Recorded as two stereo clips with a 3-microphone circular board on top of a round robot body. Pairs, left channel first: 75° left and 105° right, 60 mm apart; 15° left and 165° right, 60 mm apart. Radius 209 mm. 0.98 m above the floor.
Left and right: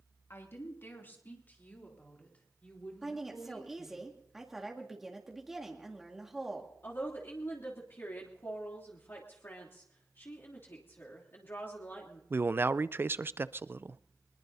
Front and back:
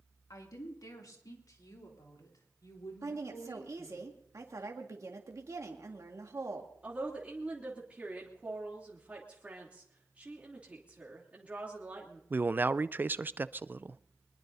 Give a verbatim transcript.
I didn't dare speak to you about it. You wouldn't. Finding it so easy, I thought I would begin at the beginning and learn the whole. Although the England of the period quarrels and fights France, she imitates her and draws enlightenment. We will now retrace our steps a little.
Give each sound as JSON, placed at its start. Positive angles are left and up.
{"t": 0.3, "sound": "a woman speaking", "azimuth_deg": 30, "distance_m": 2.5}
{"t": 3.0, "sound": "a woman speaking", "azimuth_deg": 170, "distance_m": 2.0}
{"t": 6.8, "sound": "a woman speaking", "azimuth_deg": 125, "distance_m": 3.0}
{"t": 12.3, "sound": "a man speaking", "azimuth_deg": -130, "distance_m": 0.7}